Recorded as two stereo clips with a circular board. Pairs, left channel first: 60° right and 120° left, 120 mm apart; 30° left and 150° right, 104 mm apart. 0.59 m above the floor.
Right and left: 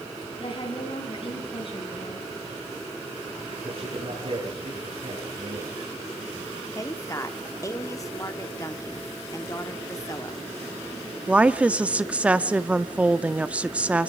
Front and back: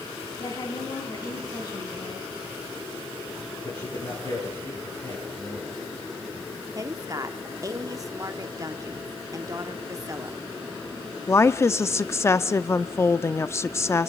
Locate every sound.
0.4 s a woman speaking: 20° right, 5 m
3.6 s a man speaking: 75° left, 10 m
6.8 s a woman speaking: 110° right, 1.6 m
11.3 s a woman speaking: 50° left, 0.6 m